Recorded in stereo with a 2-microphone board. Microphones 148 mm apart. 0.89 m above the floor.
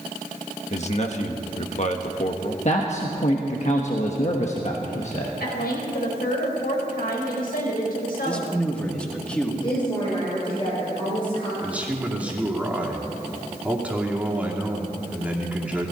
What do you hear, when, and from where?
0.7 s a man speaking: 50° left (ahead or behind), 1.3 m
2.6 s a man speaking: 50° left (ahead or behind), 1.2 m
5.4 s a woman speaking: 80° left, 4.5 m
8.2 s a man speaking: 5° left (ahead or behind), 2 m
9.6 s a woman speaking: 35° left (ahead or behind), 4 m
11.6 s a man speaking: 10° right (ahead or behind), 2.5 m